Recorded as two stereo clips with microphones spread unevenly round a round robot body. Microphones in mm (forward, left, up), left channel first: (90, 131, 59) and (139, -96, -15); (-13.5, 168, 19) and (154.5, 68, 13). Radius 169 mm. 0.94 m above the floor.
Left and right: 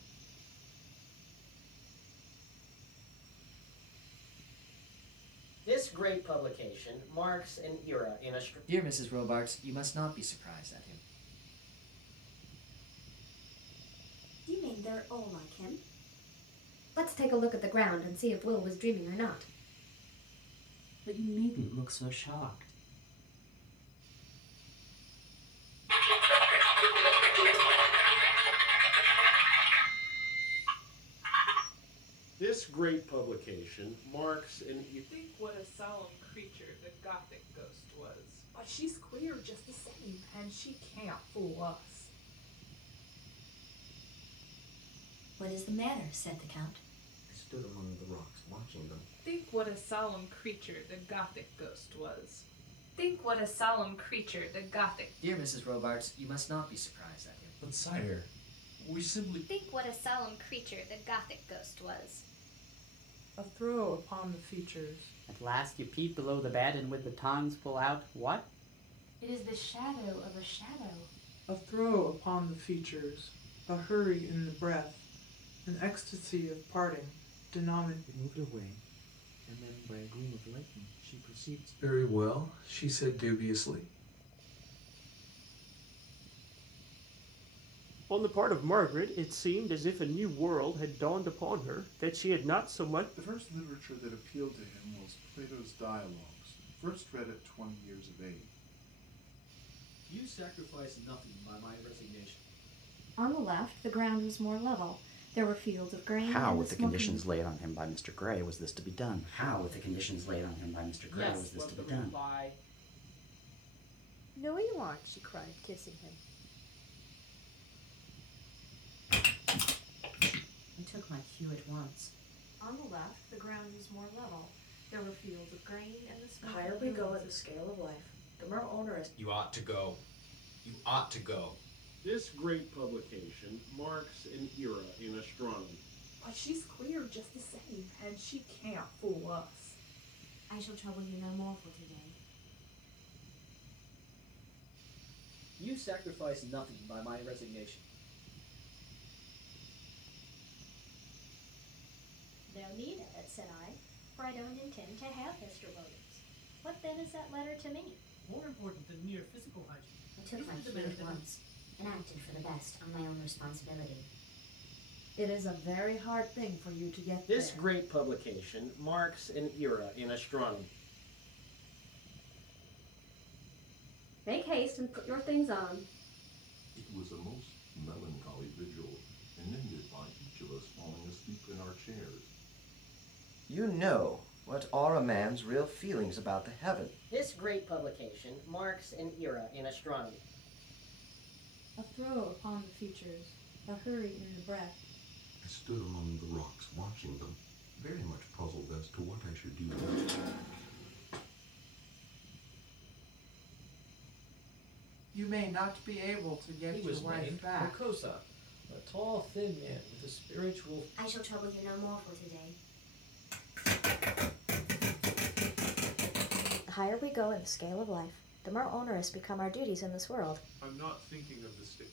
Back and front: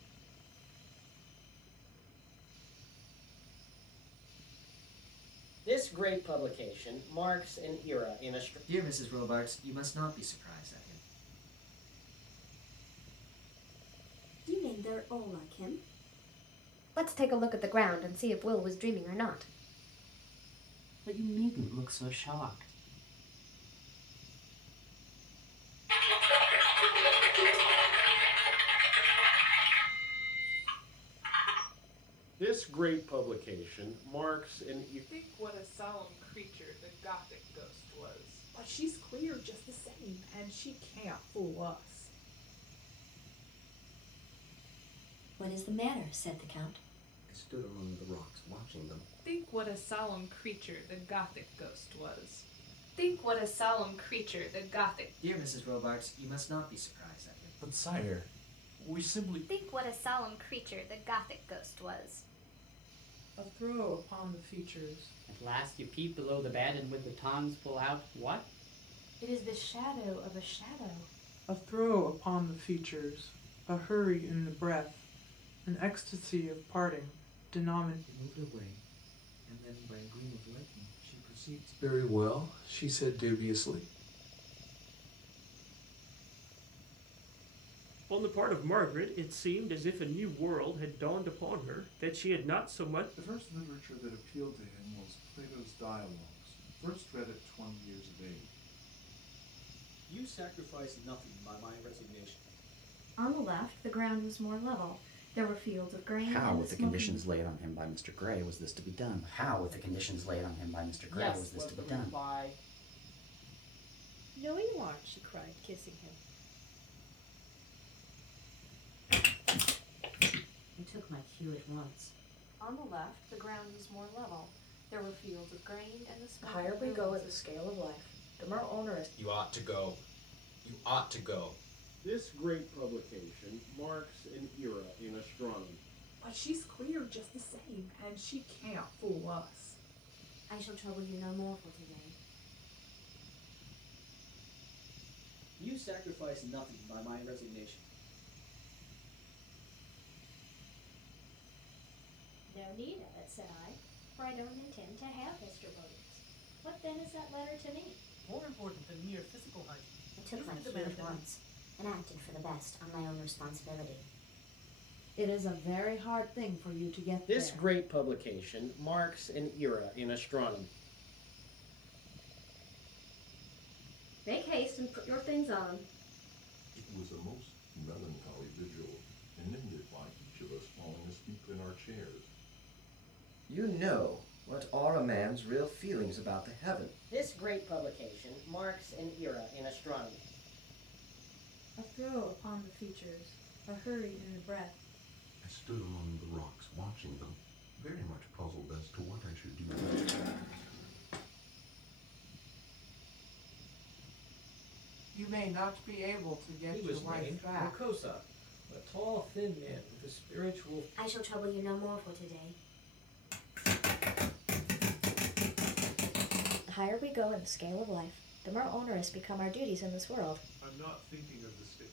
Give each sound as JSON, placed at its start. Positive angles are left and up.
{"t": 5.7, "sound": "a man speaking", "azimuth_deg": 90, "distance_m": 1.6}
{"t": 8.7, "sound": "a man speaking", "azimuth_deg": -25, "distance_m": 0.9}
{"t": 14.5, "sound": "a woman speaking", "azimuth_deg": 125, "distance_m": 1.9}
{"t": 17.0, "sound": "a woman speaking", "azimuth_deg": 65, "distance_m": 1.1}
{"t": 21.1, "sound": "a woman speaking", "azimuth_deg": 50, "distance_m": 1.2}
{"t": 25.9, "sound": "typing on a keyboard", "azimuth_deg": -175, "distance_m": 0.8}
{"t": 32.4, "sound": "a man speaking", "azimuth_deg": 45, "distance_m": 0.7}
{"t": 35.1, "sound": "a woman speaking", "azimuth_deg": 85, "distance_m": 1.3}
{"t": 38.5, "sound": "a woman speaking", "azimuth_deg": 120, "distance_m": 1.9}
{"t": 45.4, "sound": "a woman speaking", "azimuth_deg": 100, "distance_m": 1.3}
{"t": 47.3, "sound": "a man speaking", "azimuth_deg": 115, "distance_m": 1.8}
{"t": 49.2, "sound": "a woman speaking", "azimuth_deg": 160, "distance_m": 0.6}
{"t": 53.0, "sound": "a woman speaking", "azimuth_deg": 110, "distance_m": 2.0}
{"t": 55.2, "sound": "a man speaking", "azimuth_deg": -50, "distance_m": 1.1}
{"t": 57.6, "sound": "a man speaking", "azimuth_deg": 50, "distance_m": 1.0}
{"t": 59.5, "sound": "a woman speaking", "azimuth_deg": 40, "distance_m": 0.8}
{"t": 63.4, "sound": "a woman speaking", "azimuth_deg": -20, "distance_m": 0.9}
{"t": 65.3, "sound": "a man speaking", "azimuth_deg": -30, "distance_m": 0.6}
{"t": 69.2, "sound": "a woman speaking", "azimuth_deg": 135, "distance_m": 1.6}
{"t": 71.5, "sound": "a woman speaking", "azimuth_deg": 70, "distance_m": 0.9}
{"t": 78.1, "sound": "a man speaking", "azimuth_deg": -25, "distance_m": 0.6}
{"t": 81.8, "sound": "a man speaking", "azimuth_deg": 90, "distance_m": 1.0}
{"t": 88.1, "sound": "a man speaking", "azimuth_deg": -15, "distance_m": 0.6}
{"t": 93.2, "sound": "a man speaking", "azimuth_deg": -75, "distance_m": 1.0}
{"t": 100.1, "sound": "a man speaking", "azimuth_deg": 90, "distance_m": 2.0}
{"t": 103.2, "sound": "a woman speaking", "azimuth_deg": -30, "distance_m": 1.0}
{"t": 106.2, "sound": "a man speaking", "azimuth_deg": 5, "distance_m": 0.6}
{"t": 109.2, "sound": "a man speaking", "azimuth_deg": 85, "distance_m": 2.0}
{"t": 111.1, "sound": "a woman speaking", "azimuth_deg": 85, "distance_m": 0.7}
{"t": 114.4, "sound": "a woman speaking", "azimuth_deg": 10, "distance_m": 0.6}
{"t": 119.1, "sound": "a pop", "azimuth_deg": 95, "distance_m": 0.8}
{"t": 120.8, "sound": "a woman speaking", "azimuth_deg": -85, "distance_m": 1.0}
{"t": 122.6, "sound": "a woman speaking", "azimuth_deg": 85, "distance_m": 2.0}
{"t": 126.4, "sound": "a woman speaking", "azimuth_deg": 80, "distance_m": 1.7}
{"t": 129.2, "sound": "a man speaking", "azimuth_deg": 90, "distance_m": 1.6}
{"t": 132.0, "sound": "a man speaking", "azimuth_deg": -135, "distance_m": 1.2}
{"t": 136.2, "sound": "a woman speaking", "azimuth_deg": 115, "distance_m": 1.6}
{"t": 140.5, "sound": "a woman speaking", "azimuth_deg": 100, "distance_m": 2.0}
{"t": 145.6, "sound": "a man speaking", "azimuth_deg": -75, "distance_m": 0.8}
{"t": 152.5, "sound": "a woman speaking", "azimuth_deg": -150, "distance_m": 0.8}
{"t": 158.3, "sound": "a man speaking", "azimuth_deg": 85, "distance_m": 2.0}
{"t": 160.2, "sound": "a woman speaking", "azimuth_deg": 70, "distance_m": 1.3}
{"t": 165.2, "sound": "a woman speaking", "azimuth_deg": 130, "distance_m": 0.5}
{"t": 167.3, "sound": "a man speaking", "azimuth_deg": 130, "distance_m": 0.6}
{"t": 174.3, "sound": "a woman speaking", "azimuth_deg": -155, "distance_m": 0.6}
{"t": 176.8, "sound": "a man speaking", "azimuth_deg": -165, "distance_m": 0.7}
{"t": 183.5, "sound": "a man speaking", "azimuth_deg": 0, "distance_m": 0.8}
{"t": 187.1, "sound": "a man speaking", "azimuth_deg": -165, "distance_m": 0.7}
{"t": 191.8, "sound": "a woman speaking", "azimuth_deg": -135, "distance_m": 0.6}
{"t": 195.4, "sound": "a man speaking", "azimuth_deg": -105, "distance_m": 1.5}
{"t": 199.7, "sound": "a drawer", "azimuth_deg": 145, "distance_m": 0.6}
{"t": 205.1, "sound": "a woman speaking", "azimuth_deg": -60, "distance_m": 1.5}
{"t": 206.7, "sound": "a man speaking", "azimuth_deg": -50, "distance_m": 1.6}
{"t": 210.9, "sound": "a woman speaking", "azimuth_deg": 125, "distance_m": 1.7}
{"t": 213.3, "sound": "a zipper", "azimuth_deg": 155, "distance_m": 0.9}
{"t": 216.7, "sound": "a woman speaking", "azimuth_deg": 15, "distance_m": 0.6}
{"t": 220.6, "sound": "a man speaking", "azimuth_deg": -70, "distance_m": 1.0}